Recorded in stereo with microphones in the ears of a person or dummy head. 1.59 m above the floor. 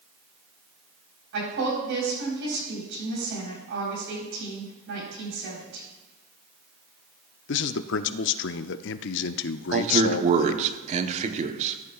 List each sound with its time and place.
1.3 s a woman speaking: 65° right (ahead or behind), 4 m
7.5 s a man speaking: 60° left (ahead or behind), 0.5 m
9.7 s a man speaking: 40° right (ahead or behind), 0.9 m